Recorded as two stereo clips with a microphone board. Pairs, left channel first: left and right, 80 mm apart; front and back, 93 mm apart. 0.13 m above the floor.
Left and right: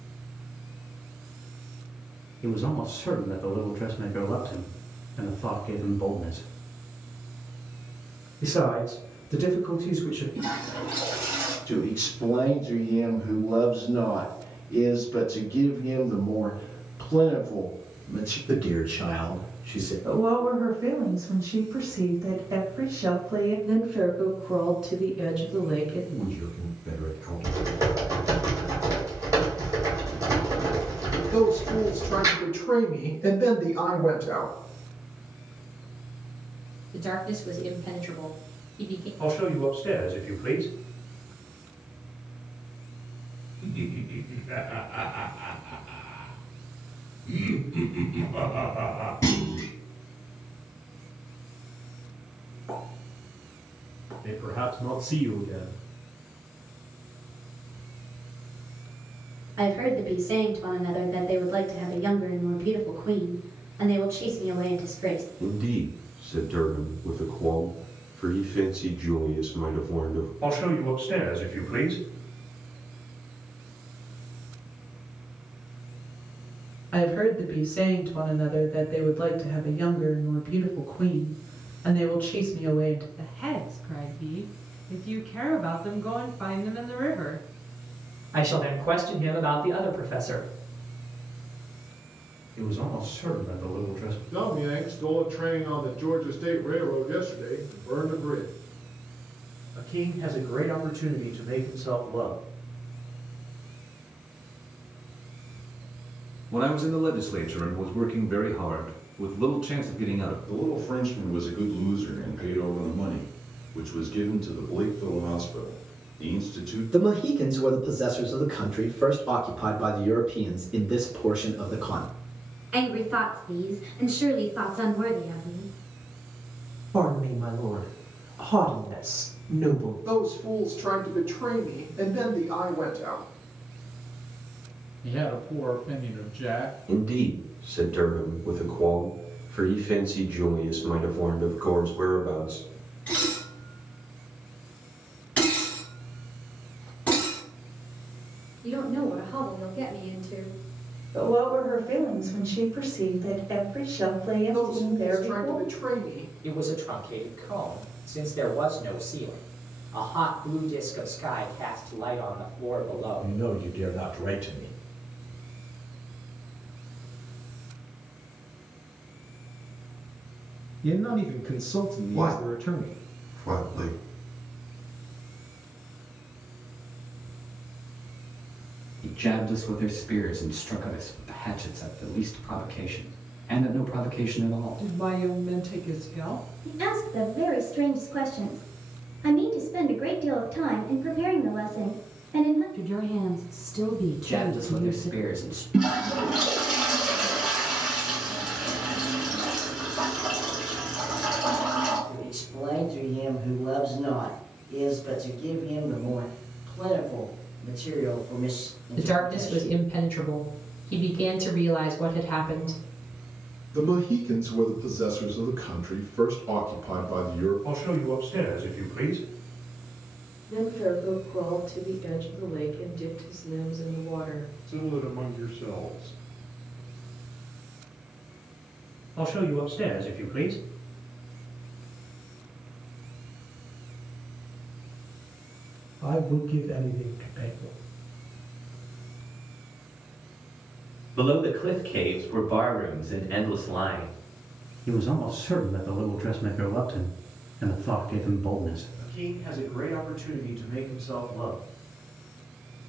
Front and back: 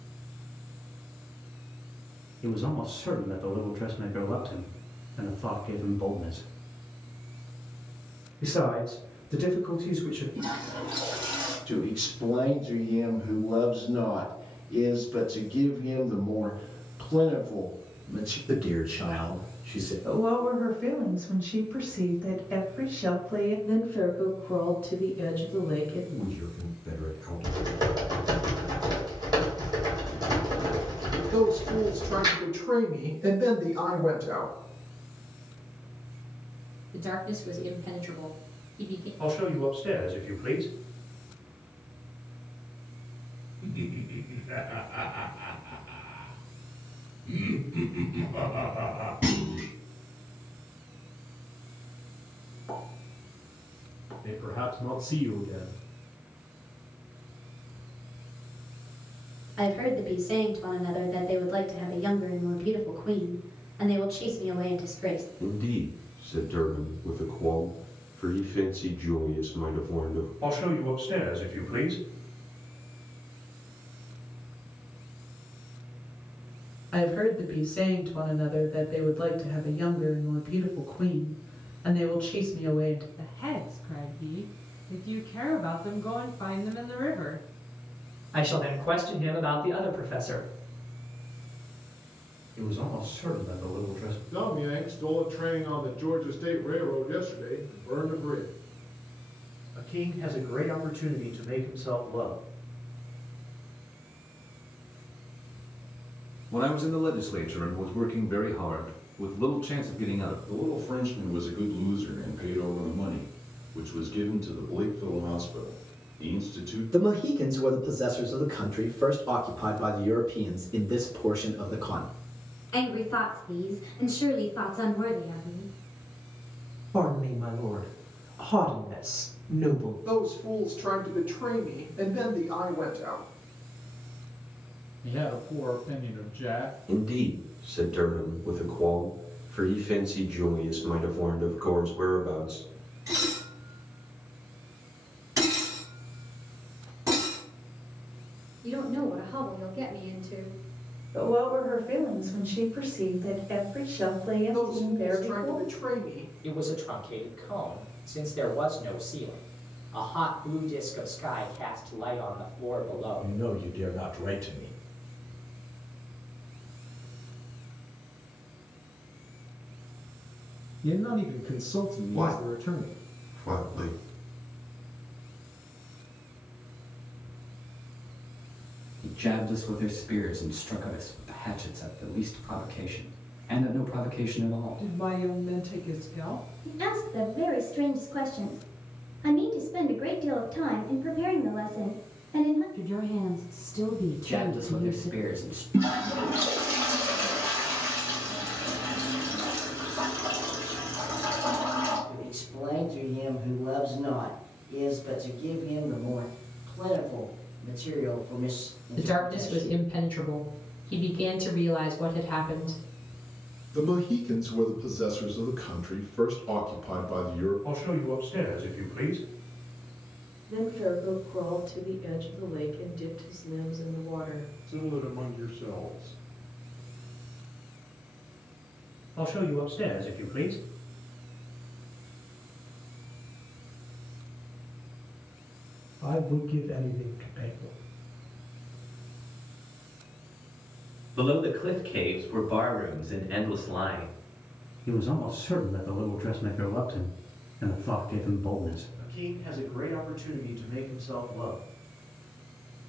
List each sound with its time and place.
2.4 s a man speaking: 95° left, 1.3 m
8.4 s a man speaking: 85° left, 1.2 m
10.3 s a toilet flushing: 155° right, 1.5 m
11.7 s a man speaking: 120° left, 1.8 m
18.5 s a man speaking: 120° right, 1.1 m
20.0 s a woman speaking: 120° right, 1.7 m
23.6 s a woman speaking: 25° right, 1.1 m
26.1 s a man speaking: 80° left, 1.3 m
27.4 s typing on a keyboard: 140° right, 1.3 m
31.3 s a woman speaking: 130° left, 1.7 m
36.9 s a woman speaking: 165° left, 1.2 m
39.2 s a man speaking: 100° left, 1.1 m
43.6 s laughter: 170° right, 1.8 m
49.2 s a clunk: 120° left, 1.1 m
52.7 s a pop: 105° right, 1.2 m
54.2 s a man speaking: 10° right, 1.1 m
59.6 s a woman speaking: 95° right, 1.8 m
65.4 s a man speaking: 30° right, 1.1 m
70.4 s a man speaking: 165° left, 1.6 m
76.9 s a woman speaking: 60° left, 1.1 m
83.2 s a woman speaking: 5° left, 1.2 m
88.3 s a man speaking: 105° right, 2.0 m
92.6 s a man speaking: 125° right, 1.8 m
94.3 s a man speaking: 40° right, 1.3 m
99.8 s a man speaking: 110° right, 1.5 m
106.5 s a man speaking: 30° right, 1.4 m
110.5 s a man speaking: 175° left, 1.5 m
116.9 s a man speaking: 165° right, 1.4 m
122.7 s a woman speaking: 20° right, 1.2 m
126.9 s a woman speaking: 125° right, 1.2 m
130.1 s a woman speaking: 120° right, 1.5 m
135.0 s a man speaking: 10° left, 1.1 m
136.9 s a man speaking: 110° right, 1.2 m
143.1 s dishes clattering: 155° left, 1.2 m
148.6 s a woman speaking: 175° left, 1.6 m
151.1 s a woman speaking: 120° right, 1.5 m
154.5 s a woman speaking: 95° right, 1.1 m
156.4 s a man speaking: 100° right, 1.8 m
163.2 s a man speaking: 160° right, 1.8 m
170.8 s a man speaking: 25° left, 1.4 m
172.1 s a man speaking: 105° right, 1.4 m
179.0 s a man speaking: 150° left, 1.9 m
184.8 s a woman speaking: 10° left, 1.1 m
186.7 s a woman speaking: 155° right, 1.9 m
192.7 s a woman speaking: straight ahead, 1.2 m
194.1 s a man speaking: 125° right, 1.4 m
195.7 s a toilet flushing: 165° right, 1.0 m
202.1 s a man speaking: 165° right, 1.5 m
209.0 s a woman speaking: 55° left, 1.1 m
213.7 s a man speaking: 95° right, 1.2 m
217.6 s a man speaking: 135° right, 1.8 m
220.5 s a woman speaking: 115° left, 1.2 m
224.7 s a man speaking: straight behind, 1.4 m
229.2 s a man speaking: 25° left, 1.1 m
236.0 s a man speaking: 50° left, 1.2 m
241.2 s a man speaking: 125° left, 1.7 m
244.9 s a man speaking: 25° left, 1.8 m
249.0 s a man speaking: straight behind, 1.9 m